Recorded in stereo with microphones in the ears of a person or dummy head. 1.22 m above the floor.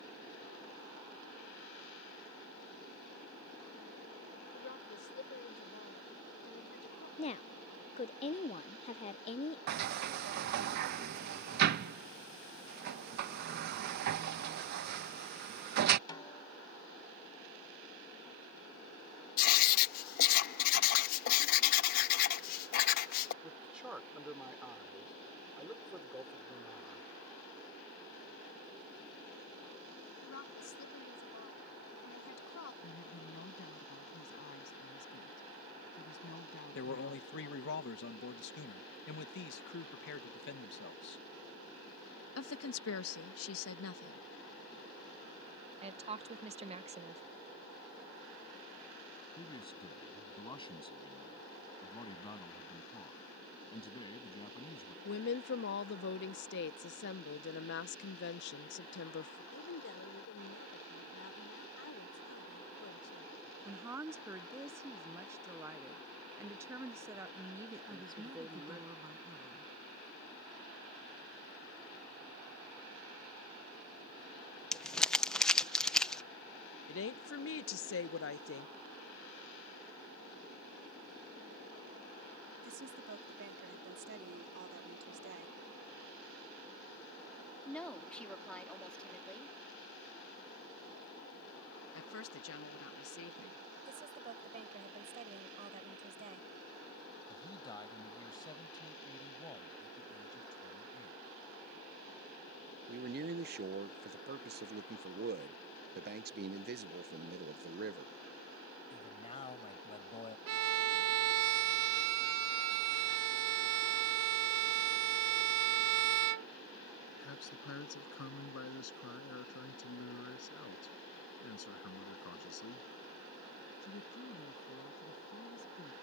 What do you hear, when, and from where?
4.5 s a woman speaking: 65° left (ahead or behind)
7.2 s a woman speaking: 30° left (ahead or behind)
9.7 s a sliding door: 60° right (ahead or behind)
16.1 s a snare drum: 20° left (ahead or behind)
19.4 s writing: 50° left (ahead or behind)
23.4 s a man speaking: 5° right (ahead or behind)
30.2 s a woman speaking: 80° left
32.8 s a woman speaking: 60° left (ahead or behind)
36.8 s a man speaking: 60° left (ahead or behind)
42.4 s a woman speaking: 75° left (ahead or behind)
45.8 s a woman speaking: 30° right (ahead or behind)
49.4 s a man speaking: 25° left (ahead or behind)
55.0 s a woman speaking: 60° left (ahead or behind)
59.5 s a woman speaking: 75° left (ahead or behind)
63.6 s a woman speaking: 10° right (ahead or behind)
67.9 s a woman speaking: 25° right (ahead or behind)
74.7 s crumpling: 5° left (ahead or behind)
76.9 s a woman speaking: 65° left (ahead or behind)
82.6 s a woman speaking: 60° right (ahead or behind)
87.7 s a woman speaking: 5° left (ahead or behind)
91.9 s a woman speaking: 70° left (ahead or behind)
93.8 s a woman speaking: 40° right (ahead or behind)
97.3 s a man speaking: 20° left (ahead or behind)
102.9 s a man speaking: 45° right (ahead or behind)
108.9 s a man speaking: 30° left (ahead or behind)
110.5 s a violin: 75° right (ahead or behind)
117.2 s a man speaking: 80° left
123.8 s a woman speaking: 50° left (ahead or behind)